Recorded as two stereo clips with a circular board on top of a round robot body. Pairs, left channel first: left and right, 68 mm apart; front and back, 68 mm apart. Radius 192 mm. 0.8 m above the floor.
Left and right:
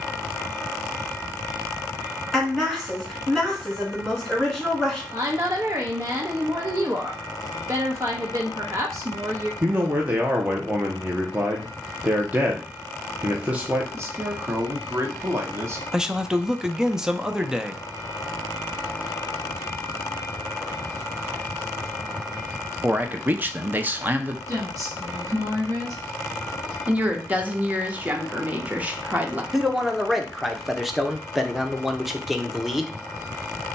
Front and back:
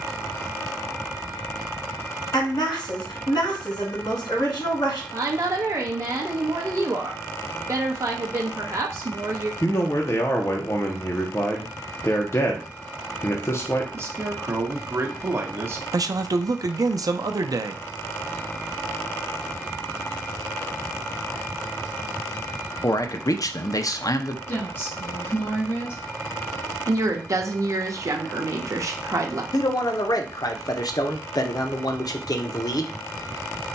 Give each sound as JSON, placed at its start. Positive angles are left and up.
{"t": 2.3, "sound": "a woman speaking", "azimuth_deg": -5, "distance_m": 2.5}
{"t": 5.1, "sound": "a woman speaking", "azimuth_deg": -135, "distance_m": 0.8}
{"t": 9.6, "sound": "a man speaking", "azimuth_deg": -30, "distance_m": 0.9}
{"t": 13.9, "sound": "a man speaking", "azimuth_deg": -135, "distance_m": 1.2}
{"t": 15.9, "sound": "a man speaking", "azimuth_deg": -170, "distance_m": 0.7}
{"t": 22.8, "sound": "a man speaking", "azimuth_deg": -30, "distance_m": 0.7}
{"t": 24.5, "sound": "a woman speaking", "azimuth_deg": -50, "distance_m": 2.0}
{"t": 26.9, "sound": "a woman speaking", "azimuth_deg": -150, "distance_m": 1.0}
{"t": 29.5, "sound": "a man speaking", "azimuth_deg": -5, "distance_m": 0.8}